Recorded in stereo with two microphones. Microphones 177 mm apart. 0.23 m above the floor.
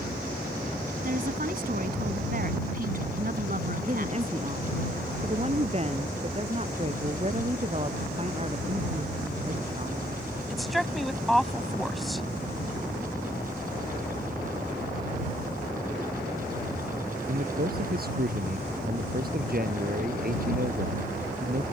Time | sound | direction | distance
1.0 | a woman speaking | 55° right (ahead or behind) | ?
3.8 | a woman speaking | 35° right (ahead or behind) | ?
10.5 | a woman speaking | centre (ahead or behind) | ?
17.3 | a man speaking | 60° right (ahead or behind) | ?